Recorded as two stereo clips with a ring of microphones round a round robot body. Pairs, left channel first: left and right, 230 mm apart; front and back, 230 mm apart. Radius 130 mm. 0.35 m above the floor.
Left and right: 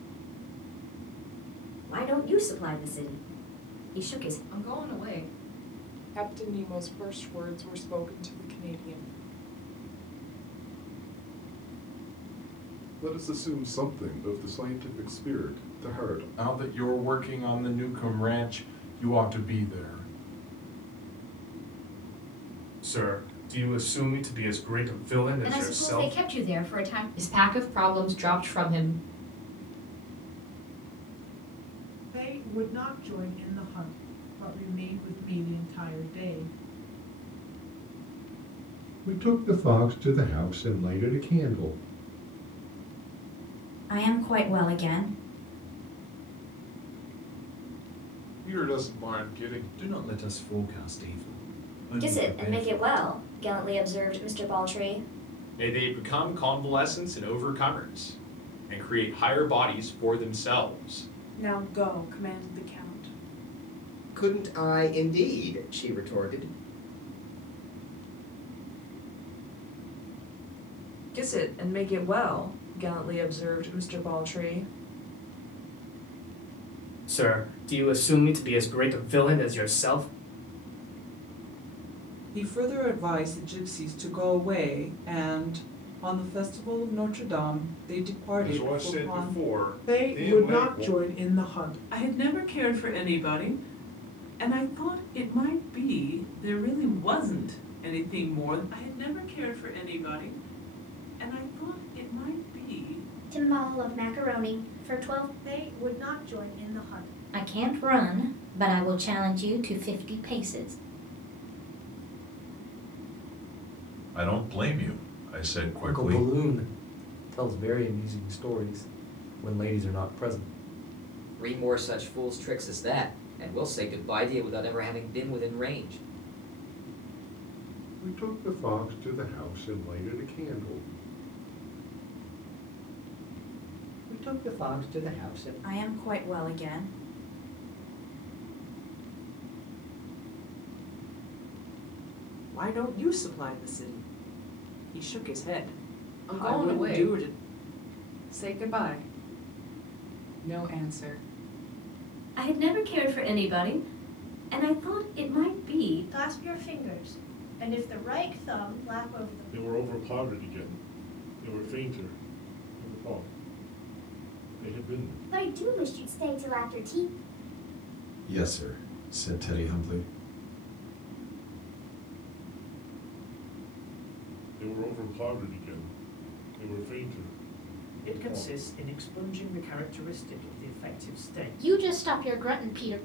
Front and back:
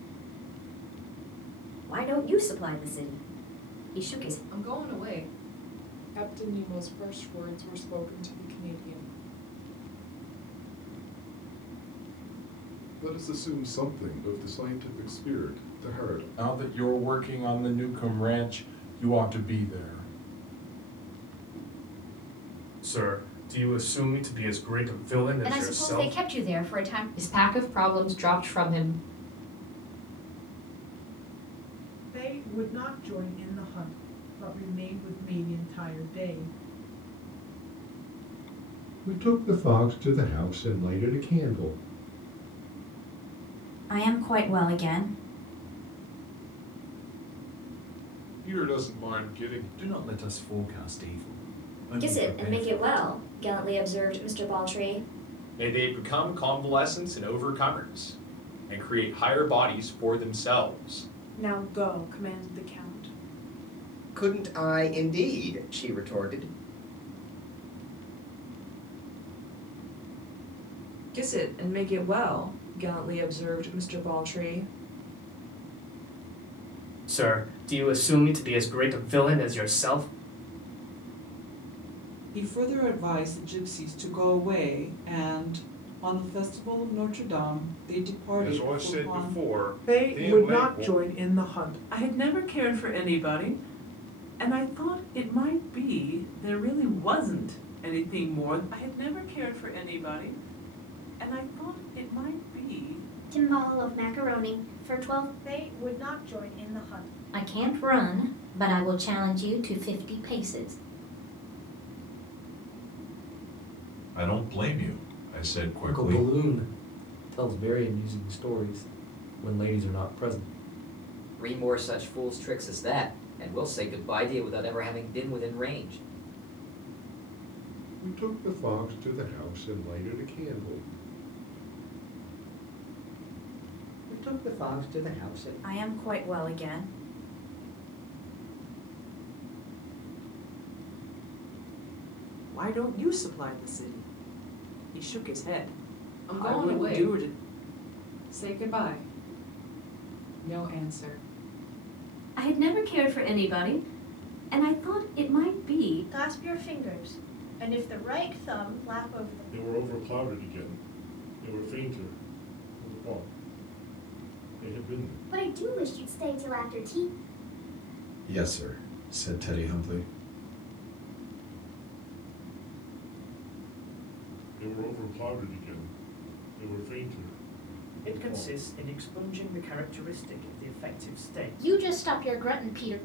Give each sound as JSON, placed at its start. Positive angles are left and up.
{"t": 1.9, "sound": "a woman speaking", "azimuth_deg": 75, "distance_m": 1.8}
{"t": 4.5, "sound": "a woman speaking", "azimuth_deg": 135, "distance_m": 1.8}
{"t": 6.2, "sound": "a woman speaking", "azimuth_deg": 5, "distance_m": 1.0}
{"t": 13.0, "sound": "a man speaking", "azimuth_deg": -15, "distance_m": 1.1}
{"t": 16.4, "sound": "a man speaking", "azimuth_deg": 65, "distance_m": 1.9}
{"t": 22.8, "sound": "a man speaking", "azimuth_deg": -110, "distance_m": 1.7}
{"t": 25.4, "sound": "a woman speaking", "azimuth_deg": 95, "distance_m": 2.0}
{"t": 27.2, "sound": "a woman speaking", "azimuth_deg": -70, "distance_m": 1.4}
{"t": 32.1, "sound": "a woman speaking", "azimuth_deg": -120, "distance_m": 1.8}
{"t": 39.0, "sound": "a man speaking", "azimuth_deg": -120, "distance_m": 2.0}
{"t": 43.9, "sound": "a woman speaking", "azimuth_deg": 70, "distance_m": 2.0}
{"t": 48.5, "sound": "a man speaking", "azimuth_deg": 35, "distance_m": 0.9}
{"t": 49.8, "sound": "a man speaking", "azimuth_deg": 110, "distance_m": 1.3}
{"t": 52.0, "sound": "a woman speaking", "azimuth_deg": -135, "distance_m": 1.0}
{"t": 55.6, "sound": "a man speaking", "azimuth_deg": 70, "distance_m": 1.4}
{"t": 61.4, "sound": "a woman speaking", "azimuth_deg": 55, "distance_m": 1.7}
{"t": 64.2, "sound": "a man speaking", "azimuth_deg": 90, "distance_m": 1.4}
{"t": 71.1, "sound": "a woman speaking", "azimuth_deg": 165, "distance_m": 1.3}
{"t": 77.1, "sound": "a man speaking", "azimuth_deg": 95, "distance_m": 1.9}
{"t": 82.3, "sound": "a woman speaking", "azimuth_deg": -145, "distance_m": 0.9}
{"t": 88.4, "sound": "a man speaking", "azimuth_deg": 135, "distance_m": 1.2}
{"t": 89.9, "sound": "a woman speaking", "azimuth_deg": 70, "distance_m": 0.9}
{"t": 91.9, "sound": "a woman speaking", "azimuth_deg": 75, "distance_m": 1.6}
{"t": 98.7, "sound": "a woman speaking", "azimuth_deg": 75, "distance_m": 2.0}
{"t": 103.3, "sound": "a woman speaking", "azimuth_deg": -120, "distance_m": 1.0}
{"t": 105.5, "sound": "a woman speaking", "azimuth_deg": -85, "distance_m": 1.3}
{"t": 107.3, "sound": "a woman speaking", "azimuth_deg": -115, "distance_m": 1.0}
{"t": 114.2, "sound": "a man speaking", "azimuth_deg": -5, "distance_m": 1.3}
{"t": 115.8, "sound": "a man speaking", "azimuth_deg": 35, "distance_m": 1.0}
{"t": 121.4, "sound": "a man speaking", "azimuth_deg": -80, "distance_m": 1.1}
{"t": 128.0, "sound": "a man speaking", "azimuth_deg": 165, "distance_m": 1.0}
{"t": 134.1, "sound": "a man speaking", "azimuth_deg": -115, "distance_m": 1.0}
{"t": 135.6, "sound": "a woman speaking", "azimuth_deg": 80, "distance_m": 1.2}
{"t": 142.5, "sound": "a woman speaking", "azimuth_deg": 45, "distance_m": 0.8}
{"t": 146.3, "sound": "a woman speaking", "azimuth_deg": -20, "distance_m": 1.1}
{"t": 152.4, "sound": "a woman speaking", "azimuth_deg": -75, "distance_m": 1.7}
{"t": 156.1, "sound": "a woman speaking", "azimuth_deg": 80, "distance_m": 2.0}
{"t": 159.5, "sound": "a man speaking", "azimuth_deg": -155, "distance_m": 1.4}
{"t": 165.3, "sound": "a woman speaking", "azimuth_deg": -115, "distance_m": 1.8}
{"t": 168.2, "sound": "a man speaking", "azimuth_deg": 120, "distance_m": 2.0}
{"t": 174.6, "sound": "a man speaking", "azimuth_deg": -15, "distance_m": 1.3}
{"t": 178.1, "sound": "a man speaking", "azimuth_deg": 100, "distance_m": 1.8}
{"t": 181.6, "sound": "a woman speaking", "azimuth_deg": -55, "distance_m": 1.0}